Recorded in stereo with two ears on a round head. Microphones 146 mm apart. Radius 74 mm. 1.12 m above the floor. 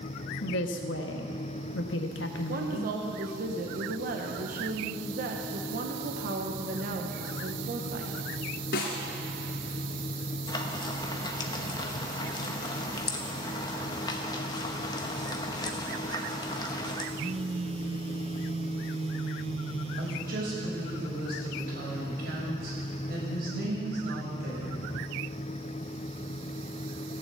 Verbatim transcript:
This way, repeated Captain One result of this visit was a letter that showed he possessed with wonderful powers of analysis and foresight. I've just read the list of retired mechanics, and his name is not there.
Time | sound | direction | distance
0.4 | a woman speaking | 85° left | 1.4 m
2.5 | a woman speaking | 55° right (ahead or behind) | 1.1 m
8.7 | a snare drum | 60° left (ahead or behind) | 3 m
10.5 | frying | 20° left (ahead or behind) | 0.9 m
17.2 | a phone buzzing | 35° right (ahead or behind) | 0.6 m
20.0 | a woman speaking | 60° right (ahead or behind) | 6 m